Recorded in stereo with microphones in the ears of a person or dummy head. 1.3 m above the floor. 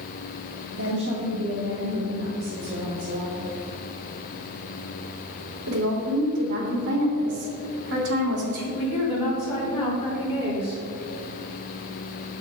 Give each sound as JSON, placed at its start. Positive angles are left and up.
{"t": 0.8, "sound": "a woman speaking", "side_deg": -55, "distance_m": 2.0}
{"t": 5.7, "sound": "a woman speaking", "side_deg": -60, "distance_m": 3.0}
{"t": 8.8, "sound": "a woman speaking", "side_deg": 25, "distance_m": 3.5}